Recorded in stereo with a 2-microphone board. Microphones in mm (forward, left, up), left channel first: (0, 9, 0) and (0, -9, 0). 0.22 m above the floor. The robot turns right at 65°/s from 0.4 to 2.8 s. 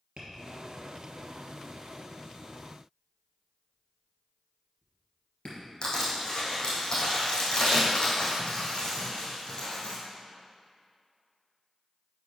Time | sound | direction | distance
0.2 | tapping | 50° right (ahead or behind) | 2.5 m
5.8 | crushing | 45° left (ahead or behind) | 2.5 m